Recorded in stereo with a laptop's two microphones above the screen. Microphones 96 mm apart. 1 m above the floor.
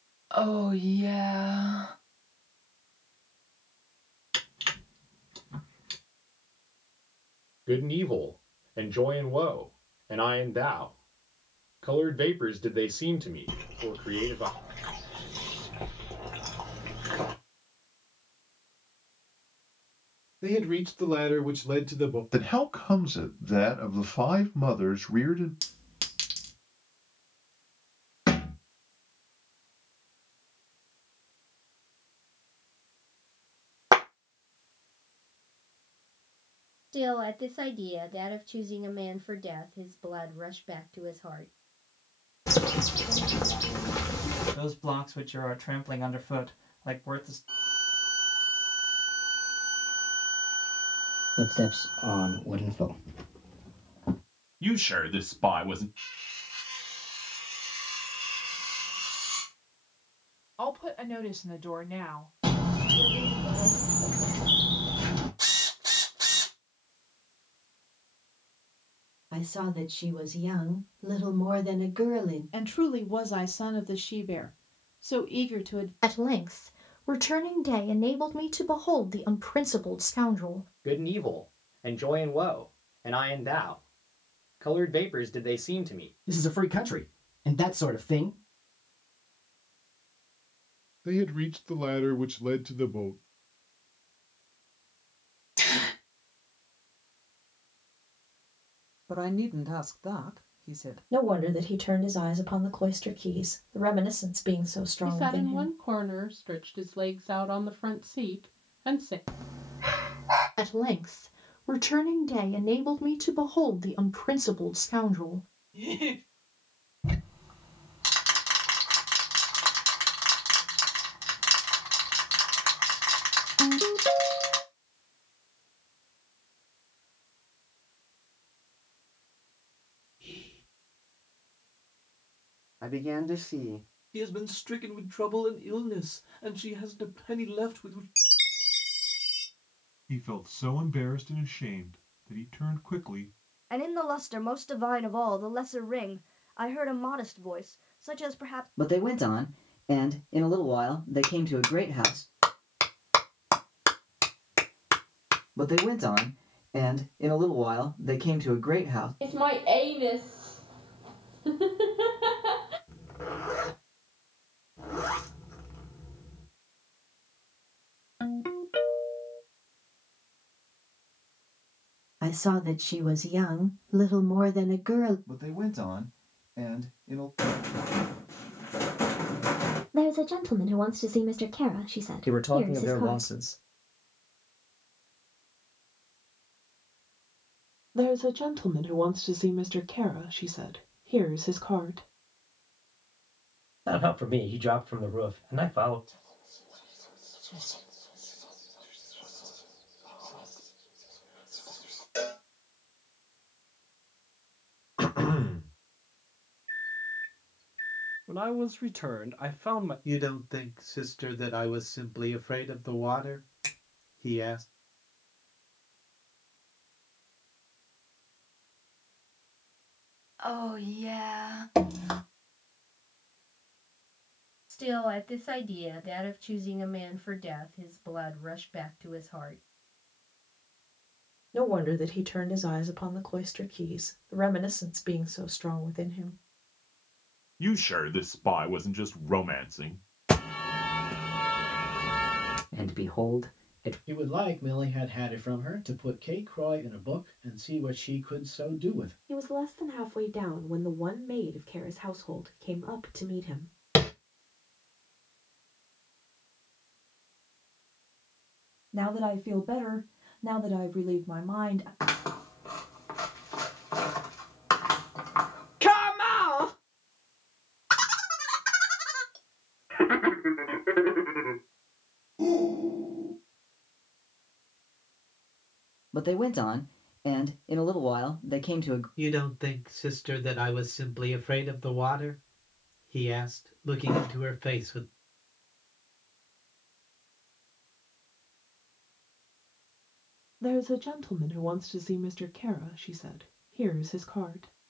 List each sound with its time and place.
0.3 s a woman speaking: 55° right (ahead or behind), 1.3 m
4.3 s crushing: 65° right (ahead or behind), 1.5 m
7.7 s a man speaking: 50° right (ahead or behind), 1.2 m
13.5 s chewing: 30° right (ahead or behind), 0.9 m
20.4 s a man speaking: 15° right (ahead or behind), 0.9 m
22.3 s a man speaking: 10° left (ahead or behind), 1.3 m
25.6 s a clink: 85° right, 0.7 m
28.3 s a thud: 40° left (ahead or behind), 0.7 m
33.9 s a clap: 40° right (ahead or behind), 0.8 m
36.9 s a woman speaking: 45° right (ahead or behind), 0.7 m
42.5 s a bird: 35° left (ahead or behind), 0.7 m
44.5 s a man speaking: 35° left (ahead or behind), 1.1 m
47.5 s a violin: 60° right (ahead or behind), 0.7 m
51.4 s footsteps: 25° right (ahead or behind), 1.0 m; by 54.2 s 15° left (ahead or behind), 1.5 m
54.6 s a man speaking: 10° right (ahead or behind), 1.1 m
56.0 s cutlery clinking: 75° right (ahead or behind), 1.3 m
60.6 s a woman speaking: 10° left (ahead or behind), 1.2 m
62.4 s a bird: 50° right (ahead or behind), 1.1 m
65.4 s a drill: 40° right (ahead or behind), 0.7 m
69.3 s a woman speaking: 55° right (ahead or behind), 1.1 m
72.5 s a woman speaking: 75° left (ahead or behind), 0.7 m
76.0 s a woman speaking: 30° left (ahead or behind), 0.9 m
80.8 s a man speaking: 35° left (ahead or behind), 0.6 m
86.3 s a man speaking: 45° left (ahead or behind), 1.1 m
91.0 s a man speaking: 10° right (ahead or behind), 0.5 m
95.6 s a gasp: 20° left (ahead or behind), 1.2 m
99.1 s a woman speaking: 40° right (ahead or behind), 0.7 m
101.1 s a woman speaking: 65° right (ahead or behind), 1.0 m
105.0 s a woman speaking: 55° right (ahead or behind), 0.8 m
109.3 s breathing: 35° right (ahead or behind), 0.6 m
110.6 s a woman speaking: 35° left (ahead or behind), 0.6 m
115.7 s a giggle: 70° right (ahead or behind), 1.2 m
117.0 s ticking: 20° right (ahead or behind), 1.2 m
123.6 s a ringtone: 35° right (ahead or behind), 0.9 m
130.2 s whispering: 5° right (ahead or behind), 0.8 m
132.8 s a man speaking: 25° right (ahead or behind), 0.8 m
134.1 s a man speaking: 20° left (ahead or behind), 1.0 m
138.2 s a chime: centre (ahead or behind), 1.4 m
140.1 s a man speaking: 10° left (ahead or behind), 1.4 m
143.7 s a woman speaking: 5° right (ahead or behind), 0.6 m
148.8 s a man speaking: 45° left (ahead or behind), 0.8 m
151.2 s a clap: 25° left (ahead or behind), 0.6 m
155.6 s a man speaking: 35° right (ahead or behind), 0.9 m
159.2 s laughter: 60° right (ahead or behind), 0.5 m
162.9 s a zipper: 25° left (ahead or behind), 0.7 m
168.2 s a ringtone: 25° left (ahead or behind), 1.1 m
172.2 s a woman speaking: 30° right (ahead or behind), 1.0 m
175.3 s a man speaking: 40° right (ahead or behind), 1.1 m
177.4 s a rattle: 25° left (ahead or behind), 0.7 m
179.9 s a woman speaking: 30° right (ahead or behind), 0.5 m
182.3 s a man speaking: 30° left (ahead or behind), 0.6 m
187.9 s a woman speaking: 50° right (ahead or behind), 0.8 m
193.9 s a man speaking: 55° right (ahead or behind), 1.1 m
196.1 s whispering: 30° left (ahead or behind), 0.6 m
202.2 s a cowbell: 20° left (ahead or behind), 0.9 m
205.0 s throat clearing: 45° left (ahead or behind), 0.9 m
206.7 s a microwave: 55° right (ahead or behind), 0.9 m
208.3 s a man speaking: 20° right (ahead or behind), 0.6 m
210.1 s a man speaking: 35° left (ahead or behind), 0.5 m
213.6 s a finger snap: 40° right (ahead or behind), 0.6 m
220.4 s a woman speaking: 20° right (ahead or behind), 0.7 m
221.8 s dripping: 5° right (ahead or behind), 1.1 m
224.7 s a woman speaking: 15° left (ahead or behind), 1.3 m
231.5 s a woman speaking: 10° left (ahead or behind), 1.2 m
237.6 s a man speaking: 25° left (ahead or behind), 0.5 m
240.3 s an alarm: 10° left (ahead or behind), 0.6 m
242.7 s a man speaking: 30° left (ahead or behind), 1.0 m
244.1 s a man speaking: 55° right (ahead or behind), 1.0 m
249.3 s a woman speaking: 20° right (ahead or behind), 1.1 m
253.9 s tapping: 20° left (ahead or behind), 0.7 m
258.9 s a woman speaking: 35° right (ahead or behind), 0.7 m
262.0 s scissors: 35° left (ahead or behind), 0.7 m
265.8 s a shout: 15° left (ahead or behind), 1.0 m
267.9 s laughter: 15° left (ahead or behind), 1.2 m
272.4 s a shout: 40° right (ahead or behind), 1.0 m
276.1 s a man speaking: 50° left (ahead or behind), 0.6 m
279.2 s a man speaking: 15° left (ahead or behind), 1.1 m
284.1 s a thud: 30° left (ahead or behind), 0.5 m
290.6 s a woman speaking: 5° right (ahead or behind), 0.6 m